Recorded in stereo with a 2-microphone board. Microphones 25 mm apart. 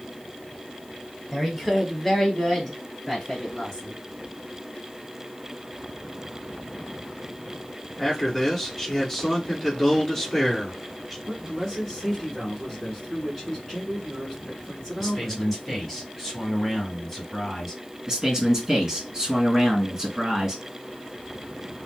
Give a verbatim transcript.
Very good, very good, cried Frederick Lawson. After this, she had sunk into dull despair. What blessed safety valve was this through which his jingled nerves picked The spaceman's face swung around in surprise. The spaceman's face swung around in surprise.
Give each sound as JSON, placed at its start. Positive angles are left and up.
{"t": 1.3, "sound": "a woman speaking", "side_deg": -5, "distance_m": 1.2}
{"t": 8.0, "sound": "a man speaking", "side_deg": 15, "distance_m": 1.7}
{"t": 11.3, "sound": "a man speaking", "side_deg": 15, "distance_m": 2.0}
{"t": 15.0, "sound": "a man speaking", "side_deg": 5, "distance_m": 1.7}
{"t": 18.1, "sound": "a man speaking", "side_deg": -15, "distance_m": 2.0}